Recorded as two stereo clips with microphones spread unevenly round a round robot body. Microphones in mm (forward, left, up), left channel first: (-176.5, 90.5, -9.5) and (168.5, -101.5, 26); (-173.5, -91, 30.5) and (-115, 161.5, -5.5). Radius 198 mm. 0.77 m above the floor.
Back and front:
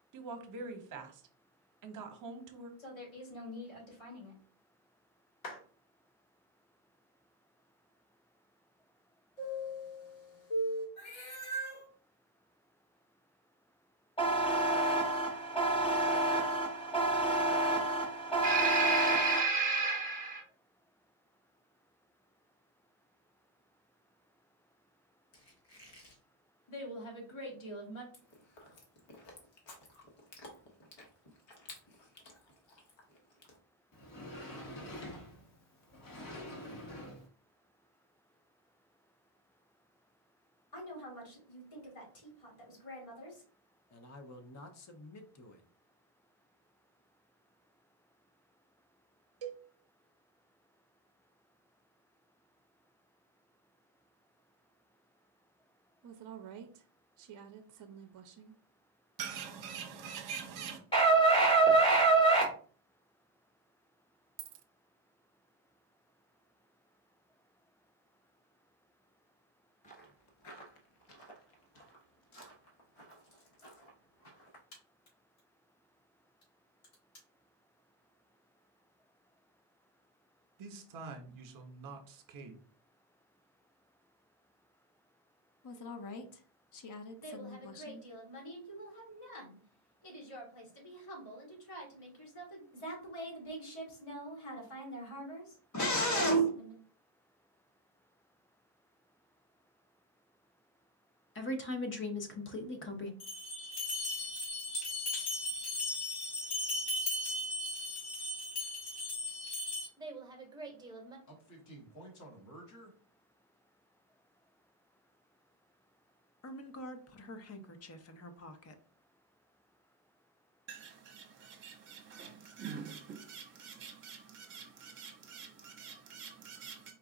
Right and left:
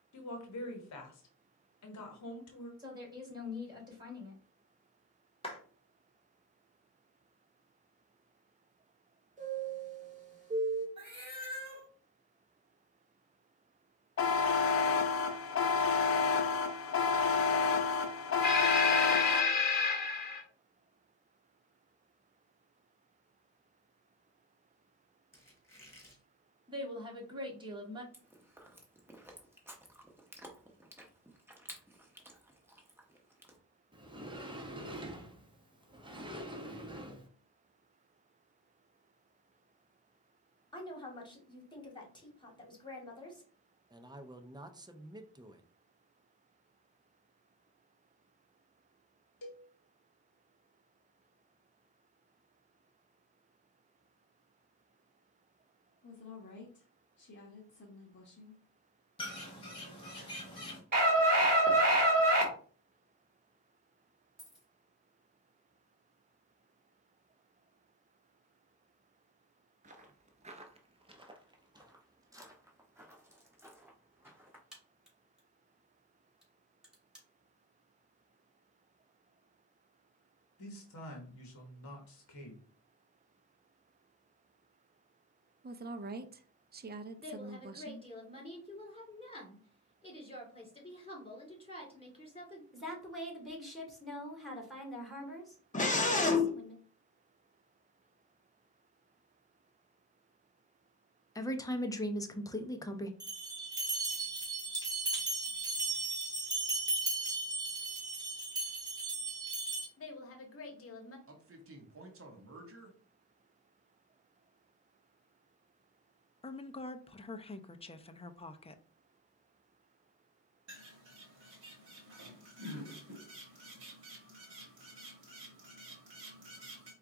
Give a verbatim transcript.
He walked very fast and got home to her. So there is no need of defining it. They will have a great deal of money. I know how much you think of that teapot that was grandmother's. And I will not submit to it. Was it all right? She added, suddenly blushing. This time you shall not escape. Was it all right? She added, they will have blushing. A great deal of money and you will have none. It is your place to be humble and to try to make yourself a... Is that the way the big ships know how to find their harbors? Every time a dream is completely comprehended. They will have a great deal of money. Up fifteen points on a merger? Ermengarde put her handkerchief in her pocket.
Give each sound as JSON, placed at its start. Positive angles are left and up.
{"t": 0.1, "sound": "a woman speaking", "azimuth_deg": -75, "distance_m": 0.9}
{"t": 2.8, "sound": "a woman speaking", "azimuth_deg": 150, "distance_m": 3.0}
{"t": 5.4, "sound": "a clap", "azimuth_deg": -175, "distance_m": 1.3}
{"t": 9.4, "sound": "a chime", "azimuth_deg": 140, "distance_m": 1.5}
{"t": 11.0, "sound": "a cat meowing", "azimuth_deg": 150, "distance_m": 2.0}
{"t": 14.2, "sound": "a buzzer", "azimuth_deg": -130, "distance_m": 0.6}
{"t": 18.4, "sound": "an alarm", "azimuth_deg": -90, "distance_m": 1.1}
{"t": 25.3, "sound": "a squeak", "azimuth_deg": 180, "distance_m": 3.0}
{"t": 26.7, "sound": "a woman speaking", "azimuth_deg": 145, "distance_m": 1.6}
{"t": 28.1, "sound": "chewing", "azimuth_deg": 155, "distance_m": 1.3}
{"t": 33.9, "sound": "a sliding door", "azimuth_deg": 140, "distance_m": 1.1}
{"t": 40.7, "sound": "a woman speaking", "azimuth_deg": 180, "distance_m": 2.0}
{"t": 43.9, "sound": "a man speaking", "azimuth_deg": 140, "distance_m": 0.7}
{"t": 49.4, "sound": "a cowbell", "azimuth_deg": -75, "distance_m": 0.7}
{"t": 56.0, "sound": "a woman speaking", "azimuth_deg": -60, "distance_m": 0.6}
{"t": 59.2, "sound": "a bird", "azimuth_deg": -30, "distance_m": 0.8}
{"t": 60.9, "sound": "a scream", "azimuth_deg": 85, "distance_m": 1.2}
{"t": 64.4, "sound": "a dropped coin", "azimuth_deg": -15, "distance_m": 0.6}
{"t": 69.8, "sound": "footsteps", "azimuth_deg": 95, "distance_m": 0.7}
{"t": 74.7, "sound": "a crack", "azimuth_deg": 165, "distance_m": 3.0}
{"t": 80.6, "sound": "a man speaking", "azimuth_deg": -65, "distance_m": 1.0}
{"t": 85.6, "sound": "a woman speaking", "azimuth_deg": 120, "distance_m": 0.6}
{"t": 87.2, "sound": "a woman speaking", "azimuth_deg": -175, "distance_m": 2.5}
{"t": 92.7, "sound": "a woman speaking", "azimuth_deg": 165, "distance_m": 2.0}
{"t": 95.7, "sound": "a scream", "azimuth_deg": -170, "distance_m": 1.4}
{"t": 101.3, "sound": "a woman speaking", "azimuth_deg": 175, "distance_m": 0.8}
{"t": 103.2, "sound": "a bell", "azimuth_deg": 155, "distance_m": 2.5}
{"t": 110.0, "sound": "a woman speaking", "azimuth_deg": -110, "distance_m": 1.0}
{"t": 111.3, "sound": "a man speaking", "azimuth_deg": 105, "distance_m": 1.3}
{"t": 116.4, "sound": "a woman speaking", "azimuth_deg": -175, "distance_m": 0.6}
{"t": 120.7, "sound": "a bird", "azimuth_deg": 35, "distance_m": 0.9}